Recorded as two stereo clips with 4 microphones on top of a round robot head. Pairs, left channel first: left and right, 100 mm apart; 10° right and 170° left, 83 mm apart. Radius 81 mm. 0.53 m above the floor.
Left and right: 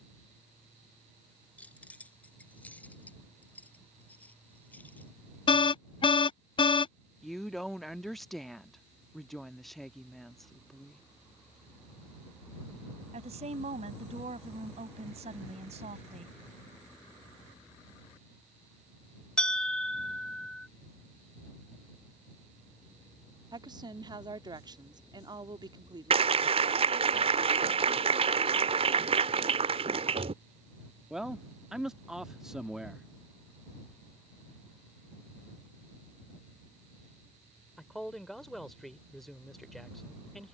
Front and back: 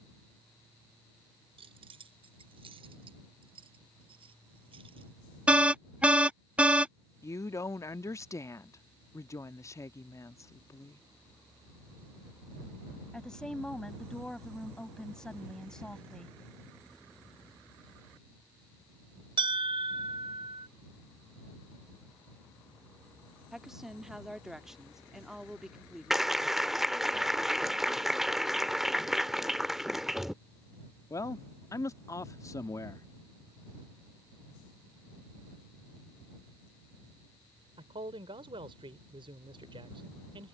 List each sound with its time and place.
1.6 s keys jangling: 165° left
5.5 s an alarm: 100° left
7.2 s a woman speaking: 5° left
13.1 s a woman speaking: 90° right
19.4 s a bell: 170° left
23.5 s a woman speaking: 105° right
26.1 s a clap: 100° right
31.1 s a man speaking: 5° right
37.8 s a man speaking: straight behind